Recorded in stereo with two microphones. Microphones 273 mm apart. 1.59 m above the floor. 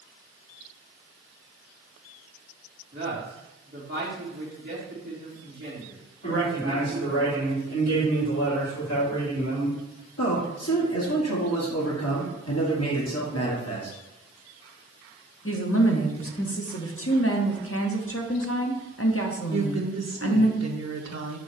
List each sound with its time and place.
2.9 s a man speaking: 35° right (ahead or behind), 2.5 m
6.2 s a man speaking: 70° left (ahead or behind), 4 m
10.2 s a man speaking: 65° left (ahead or behind), 1.4 m
15.4 s a woman speaking: 55° left (ahead or behind), 1.1 m
19.5 s a woman speaking: 70° right (ahead or behind), 1.2 m